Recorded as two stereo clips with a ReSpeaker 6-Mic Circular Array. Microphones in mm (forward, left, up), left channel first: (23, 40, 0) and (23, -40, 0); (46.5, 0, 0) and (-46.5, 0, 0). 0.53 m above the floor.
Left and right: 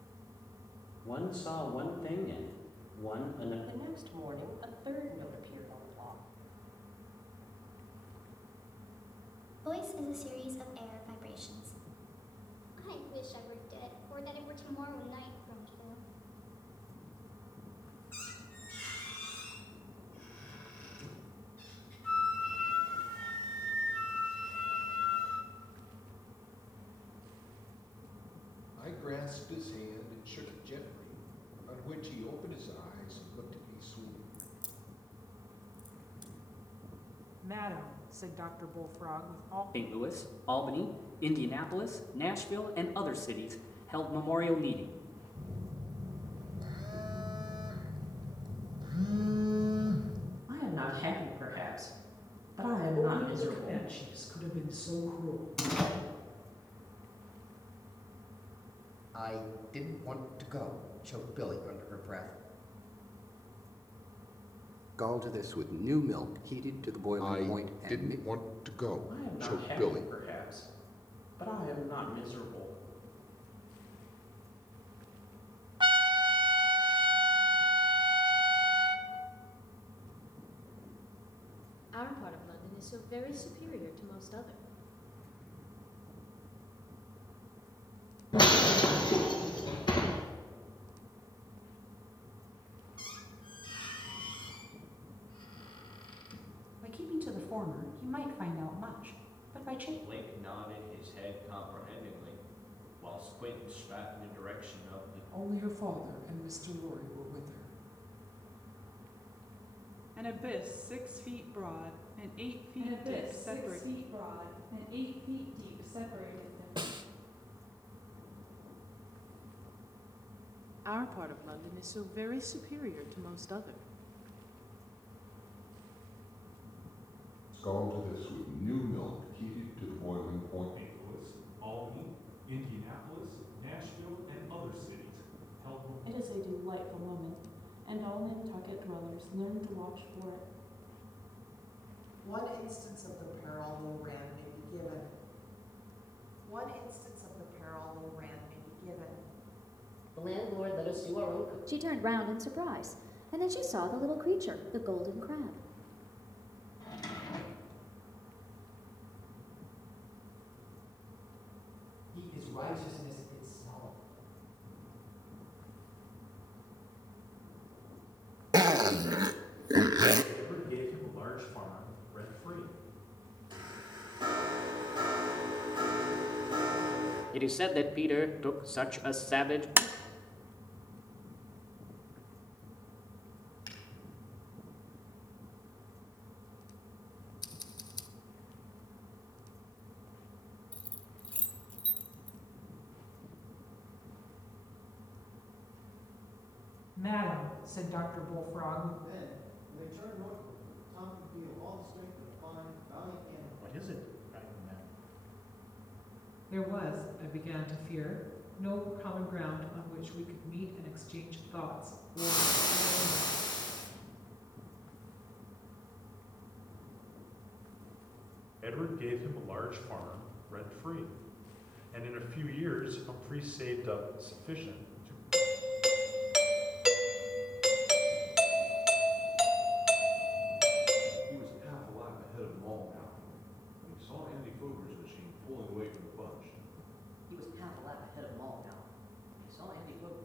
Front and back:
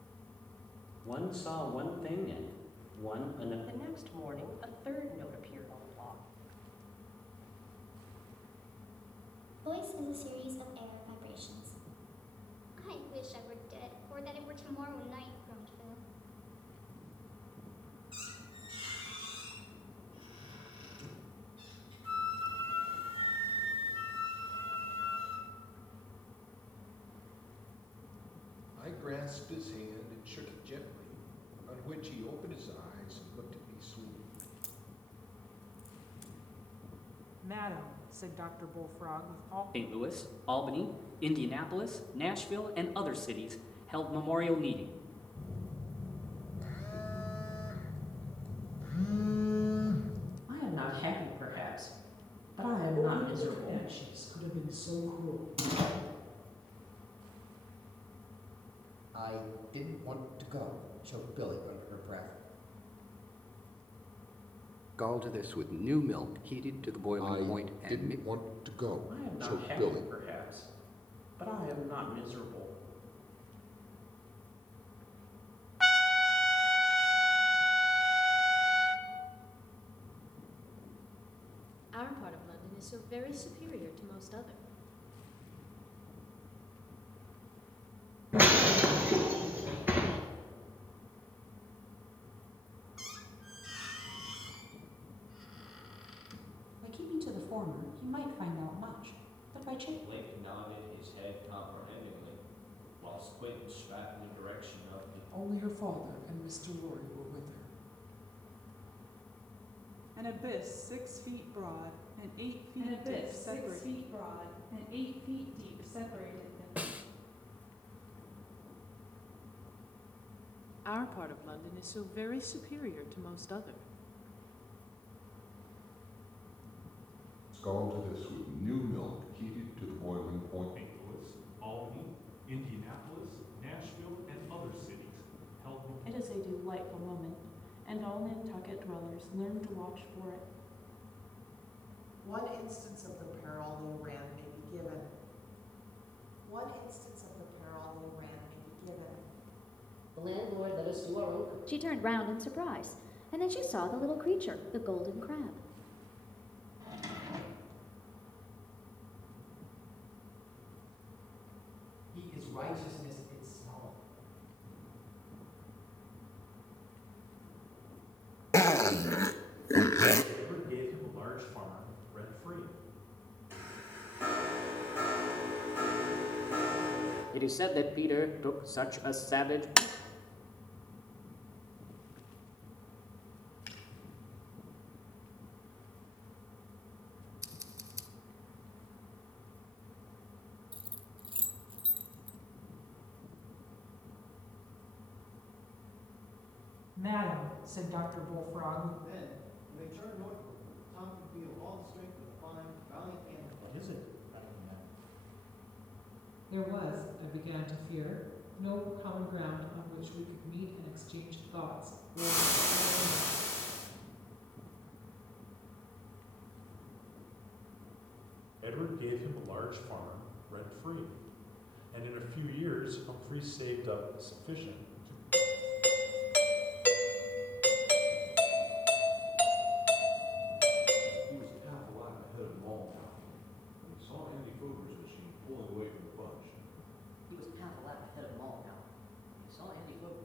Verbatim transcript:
One saw one thing and one another. The next morning, a third note appeared on the wall. Voice is a series of air vibrations. I wish I were dead, or that it were tomorrow night, groaned Phil. I grasped his hand and shook it gently, on which he opened his eyes and looked at me sweetly. Madam, said Doctor Bullfrog, with all Saint Louis, Albany, Indianapolis, Nashville, and other cities held memorial meeting. I am not happy, perhaps, but I am not miserable. Banshees could have been so cruel. I didn't want to go, choked Billy under her breath. Scald to this with new milk heated to the boiling I point. I didn't and want to go, I am not happy, Billy. Perhaps, but I am not miserable. Our part of London is so very superior to most others. Former, he might find out much, but by chance. Blake nodded his head comprehendingly, while Squint spat in the direction of the... Only her father and Mister Lorry were with her. An abyss six feet broad and eight feet An deep separated. Six feet broad and eight feet deep separated them. Our part of London is so very superior to most others. Scald to this with new milk heated to the boiling point. Saint Louis, Albany, Indianapolis, Nashville, and other cities held. It is a delightful moment, and all Nantucket dwellers learn to watch for it. One instance of the peril Loran may be given. One instance of the peril Loran may be given. The landlord let us do our own cooking. She turned round in surprise, and then she saw the little creature, the golden crab. He is righteousness itself. Edward gave him a large farm, rent-free. It is said that Peter took such a savage... Madam, said Doctor Bullfrog. Then, when they turned northward, Tom could feel all the strength of the fine, valiant animal. What is it? There was, I began to fear, no common ground on which we could meet and exchange thoughts. Edward gave him a large farm, rent-free, and in a few years, Humphrey saved up sufficient to... Pulling away from the bunch. He was half a lap ahead of them all now. He saw Andy Fogarty.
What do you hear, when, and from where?
1.0 s a man speaking: 80° left, 1.7 m
3.7 s a woman speaking: 95° right, 2.5 m
9.7 s a woman speaking: 175° right, 2.5 m
12.8 s a woman speaking: 100° left, 2 m
18.1 s a squeak: 155° left, 6 m
22.0 s a flute: 170° left, 4.5 m
28.8 s a man speaking: 105° left, 1.9 m
34.3 s a crack: 85° right, 2.5 m
37.4 s a woman speaking: 125° right, 1.2 m
39.7 s a man speaking: 80° left, 1.3 m
45.4 s a phone buzzing: 75° right, 1.9 m
50.5 s a woman speaking: 135° right, 3.5 m
53.0 s a woman speaking: 165° left, 7 m
55.6 s a door slam: 175° left, 3 m
59.1 s a man speaking: 175° left, 2.5 m
65.0 s a man speaking: 110° right, 0.9 m
67.2 s a man speaking: 170° left, 1.2 m
69.1 s a woman speaking: 110° left, 3 m
75.8 s a trumpet: 90° right, 0.8 m
81.9 s a woman speaking: 90° left, 1.5 m
88.3 s breaking glass: 110° left, 2 m
93.0 s a squeak: 95° left, 1.9 m
96.8 s a woman speaking: 160° right, 3.5 m
100.0 s a man speaking: 165° right, 4 m
105.3 s a woman speaking: 130° right, 3 m
110.2 s a woman speaking: 155° right, 1.2 m
112.8 s a woman speaking: 115° right, 3.5 m
116.8 s a snare drum: 105° right, 1.0 m
120.8 s a woman speaking: 55° right, 0.9 m
127.5 s a man speaking: 95° left, 2.5 m
130.8 s a man speaking: 105° right, 4 m
136.0 s a woman speaking: 95° right, 4.5 m
142.2 s a woman speaking: 80° left, 5 m
146.5 s a woman speaking: 160° right, 4.5 m
150.2 s a woman speaking: 155° left, 2 m
151.7 s a woman speaking: 70° right, 1.1 m
156.8 s a drawer: 130° left, 1.8 m
162.1 s a man speaking: 85° left, 5 m
168.5 s a zipper: 55° right, 0.5 m
170.3 s a man speaking: 120° left, 5.5 m
173.5 s a chime: 110° right, 5.5 m
177.3 s a man speaking: 10° left, 1.0 m
179.8 s tapping: 70° right, 0.6 m
183.7 s a finger snap: 70° left, 3.5 m
187.4 s scissors: 125° left, 0.6 m
190.7 s keys jangling: 165° left, 0.6 m
197.0 s a woman speaking: 125° left, 5 m
199.0 s a man speaking: 115° right, 4.5 m
203.6 s a man speaking: 165° right, 3.5 m
206.5 s a woman speaking: 155° left, 5.5 m
212.2 s frying: 70° left, 3.5 m
218.6 s a man speaking: 165° right, 3 m
225.3 s a doorbell: 20° right, 1.5 m
231.3 s a man speaking: 165° right, 4.5 m
237.3 s a man speaking: 130° right, 3.5 m